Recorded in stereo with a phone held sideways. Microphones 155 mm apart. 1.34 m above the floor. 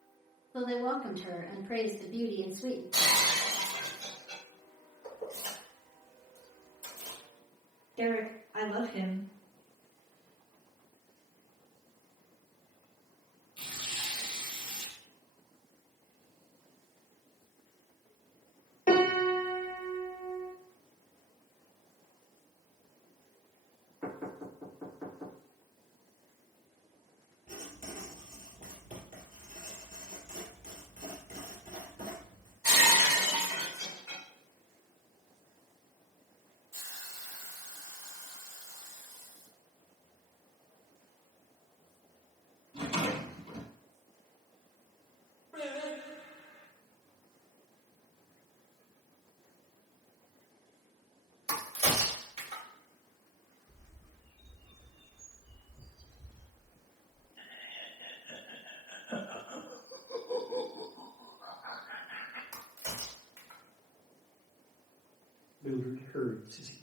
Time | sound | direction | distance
0.5 | a woman speaking | 10° left (ahead or behind) | 1.4 m
2.9 | breaking glass | 25° right (ahead or behind) | 1.3 m
5.0 | keys jangling | 55° left (ahead or behind) | 1.7 m
8.0 | a woman speaking | 40° right (ahead or behind) | 1.1 m
13.6 | tearing paper | 35° left (ahead or behind) | 1.0 m
18.9 | a piano | 65° left (ahead or behind) | 0.9 m
24.0 | knocking | centre (ahead or behind) | 1.8 m
27.5 | writing | 60° right (ahead or behind) | 1.7 m
32.6 | breaking glass | 20° right (ahead or behind) | 2 m
36.7 | a hiss | 15° right (ahead or behind) | 1.6 m
42.7 | a rattle | 35° right (ahead or behind) | 1.9 m
45.5 | singing | 5° left (ahead or behind) | 1.3 m
51.5 | a crack | 40° right (ahead or behind) | 1.7 m
53.7 | a bird | 40° right (ahead or behind) | 1.1 m
57.4 | laughter | 15° left (ahead or behind) | 0.7 m
62.5 | a crack | 20° right (ahead or behind) | 1.0 m
65.6 | a man speaking | 50° left (ahead or behind) | 1.3 m